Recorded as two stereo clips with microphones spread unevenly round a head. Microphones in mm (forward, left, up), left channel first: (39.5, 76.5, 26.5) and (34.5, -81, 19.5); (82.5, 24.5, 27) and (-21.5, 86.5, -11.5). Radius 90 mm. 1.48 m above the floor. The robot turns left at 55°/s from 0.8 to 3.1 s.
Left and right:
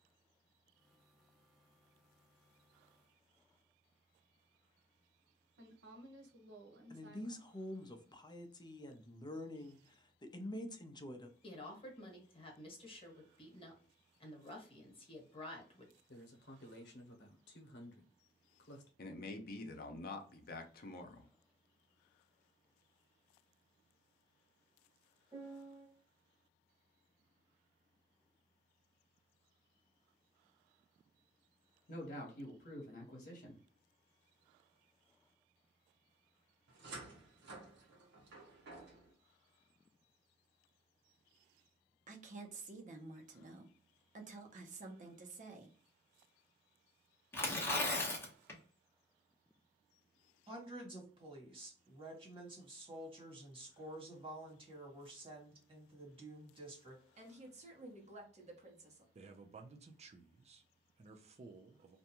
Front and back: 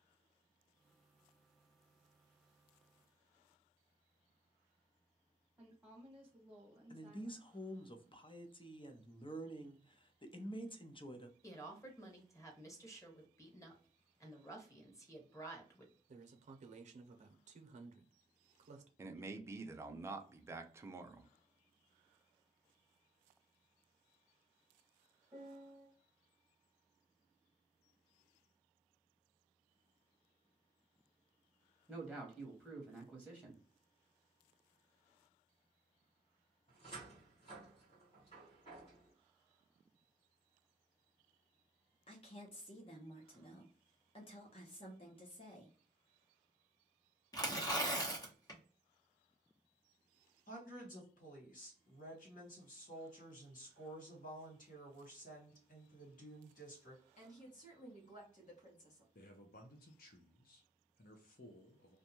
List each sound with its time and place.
5.6 s a woman speaking: 125° right, 0.7 m
6.9 s a woman speaking: 25° left, 0.6 m
11.4 s a woman speaking: 30° left, 1.3 m
16.1 s a man speaking: 120° left, 0.7 m
19.0 s a man speaking: 70° left, 0.6 m
25.3 s a piano: 120° right, 1.3 m
31.9 s a man speaking: 45° left, 1.1 m
36.7 s a cupboard door: 85° right, 1.1 m
42.1 s a woman speaking: 55° right, 0.7 m
47.3 s tearing paper: 15° left, 0.9 m
50.5 s a woman speaking: 35° right, 1.7 m
57.2 s a woman speaking: 45° right, 1.1 m
59.1 s a man speaking: 45° right, 0.6 m